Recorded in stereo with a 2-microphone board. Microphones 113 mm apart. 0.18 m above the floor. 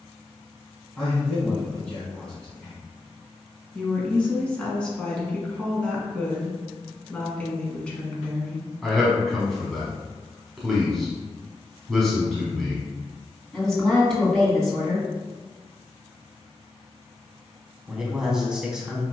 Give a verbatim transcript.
I knew Uncle Jack wasn't to blame. "You are easily satisfied if you call that good," laughingly returned Mary. "I haven't come for that. Please, listen to me." I was glad to obey this order. When it was the six hundred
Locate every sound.
1.0 s a man speaking: 10° left (ahead or behind), 1.7 m
3.8 s a woman speaking: 10° left (ahead or behind), 1.4 m
8.8 s a man speaking: 5° left (ahead or behind), 1.1 m
13.5 s a woman speaking: 5° left (ahead or behind), 1.8 m
17.9 s a man speaking: 5° right (ahead or behind), 1.0 m